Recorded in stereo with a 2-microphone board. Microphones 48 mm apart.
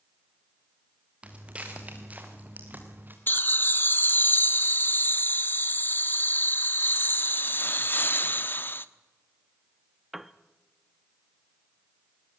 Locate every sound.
1.2 s footsteps: 30° right (ahead or behind), 4 m; by 3.2 s 45° right (ahead or behind), 4 m
3.3 s laughter: 45° left (ahead or behind), 1.1 m
10.1 s a piano: 5° right (ahead or behind), 0.9 m